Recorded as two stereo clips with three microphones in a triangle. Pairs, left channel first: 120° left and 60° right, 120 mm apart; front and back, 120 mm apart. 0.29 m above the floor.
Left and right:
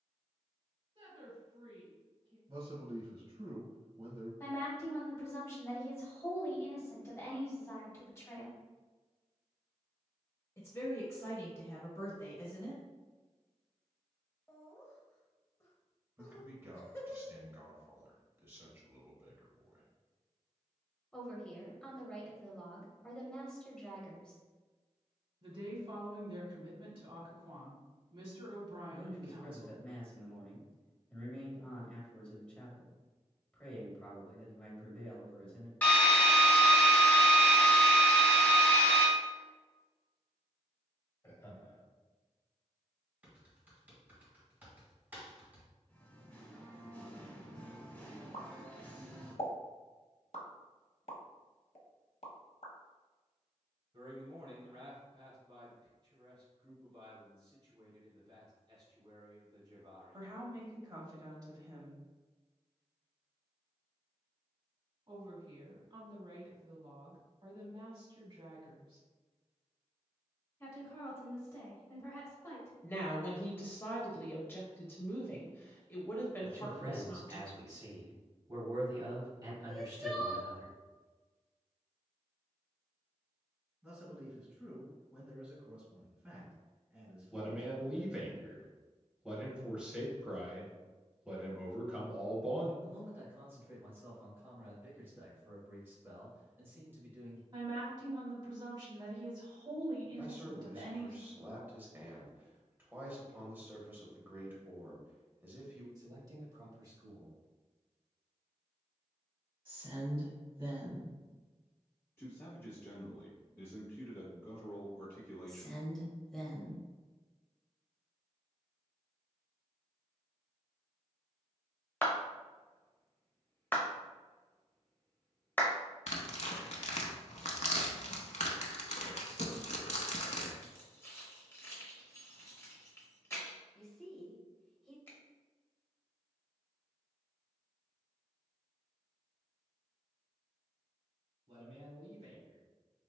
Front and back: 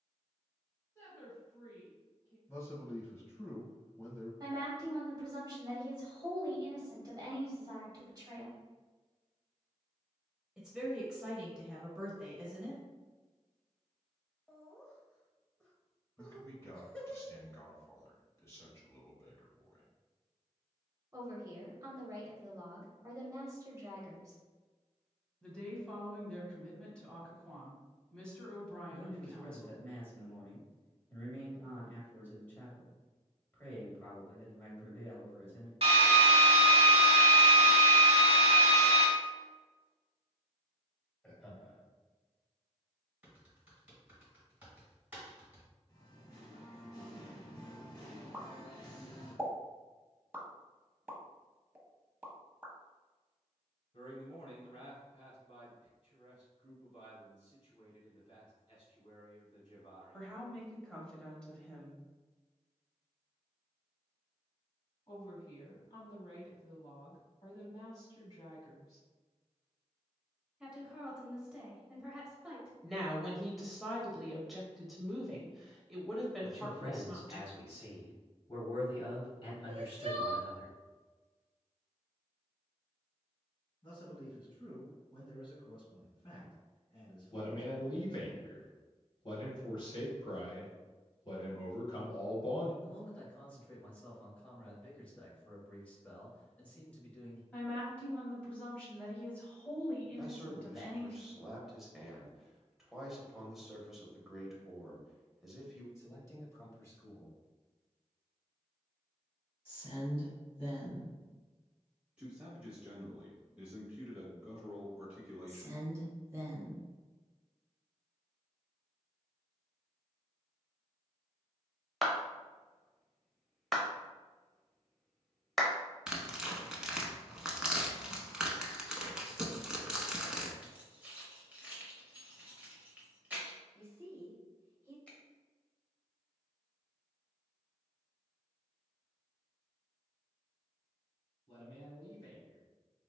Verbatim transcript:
Thus, a belief is true when there. I'm acting on the presumption that he is wholly innocent of any desire to betray. It's very exciting to have a birthday, isn't it? Look what we got to stand Godfather, essential little beggar boy. Over here, on the right of the log, are the master draggers. The day following their commitment to Occoquan, Mister O'Brien He went to his present at Mass in the morning, and remained on afterwards in the chapel, praying, probably, that he might prevail over his enemies. During the morning, the raft passed by the picturesque group of islands situated in the vast estuary of the Javari. For how make a confidant of him? Over here, on the right of the log, are the master draggers. Captain Carleton must stay, and perhaps fight. Now, when he decidedly objected to moving, it would have been the two friends, not to... as we see, were worthy of and understood one another. Thus, a belief is true when there is a corresponding fact, and as let a man leave anger, let him forsake pride, let him overcome all bond. The moment I concentrate myself on Comrade Bickersdyke for a brief spell, and seem to be doing... I'm acting on the presumption that he is wholly innocent of any... Lucifer slapped his hand twice upon the surface of the great orb, as if he... selecting the proper school. Send, then. To savages generally is imputed a guttural articulation. Send, then. You see, he... Let a man leave anger,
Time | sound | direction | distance
0.9 | a woman speaking | 65° right | 1.8 m
2.5 | a man speaking | 55° right | 1.9 m
4.4 | a woman speaking | 160° left | 1.7 m
10.6 | a woman speaking | 105° left | 1.1 m
14.5 | laughter | 75° left | 1.0 m
16.2 | a man speaking | 25° right | 1.0 m
21.1 | a woman speaking | 165° right | 1.0 m
25.4 | a woman speaking | 80° right | 1.4 m
28.9 | a man speaking | 55° left | 1.4 m
35.8 | a drill | 165° right | 0.9 m
41.2 | laughter | 75° left | 1.7 m
43.2 | typing on a keyboard | 120° right | 1.6 m
45.9 | singing | 45° left | 0.9 m
48.3 | a pop | 110° left | 0.7 m
53.9 | a man speaking | 35° right | 1.9 m
60.1 | a woman speaking | 80° right | 1.1 m
65.1 | a woman speaking | 40° right | 1.8 m
70.6 | a woman speaking | 105° left | 1.3 m
72.8 | a woman speaking | 90° left | 1.1 m
76.4 | a man speaking | 25° right | 2.0 m
79.7 | crying | 150° right | 0.7 m
83.8 | a man speaking | 10° left | 1.6 m
87.3 | a man speaking | 20° left | 1.1 m
92.8 | a man speaking | 50° right | 1.1 m
97.5 | a woman speaking | 75° right | 1.8 m
100.2 | a man speaking | 95° right | 0.9 m
106.0 | a man speaking | 45° right | 1.5 m
109.7 | a woman speaking | 30° right | 1.9 m
112.2 | a man speaking | 115° left | 0.9 m
115.5 | a woman speaking | 160° right | 0.9 m
122.0 | a clap | 85° left | 0.7 m
126.1 | tearing paper | 95° left | 0.6 m
130.6 | keys jangling | 125° left | 0.9 m
133.8 | a woman speaking | 155° right | 1.0 m
135.1 | a finger snap | 65° left | 1.1 m
141.5 | a man speaking | 40° right | 1.9 m